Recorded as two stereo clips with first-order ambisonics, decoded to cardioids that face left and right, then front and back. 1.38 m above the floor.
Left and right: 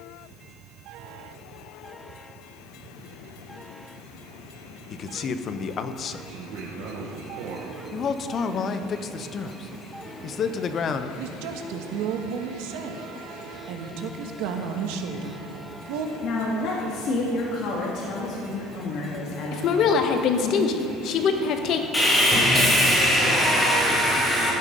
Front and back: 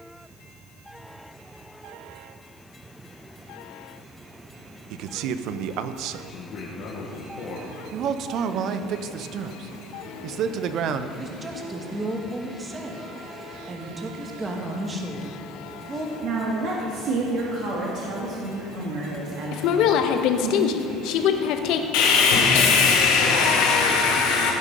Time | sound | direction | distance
4.9 | a man speaking | 150° left | 0.7 m
6.3 | a man speaking | 50° right | 1.6 m
7.9 | a man speaking | 145° left | 0.7 m
11.2 | a woman speaking | 105° right | 1.4 m
16.2 | a woman speaking | 145° left | 2.0 m
19.5 | a woman speaking | 40° left | 1.1 m
21.9 | sawing | 5° left | 3 m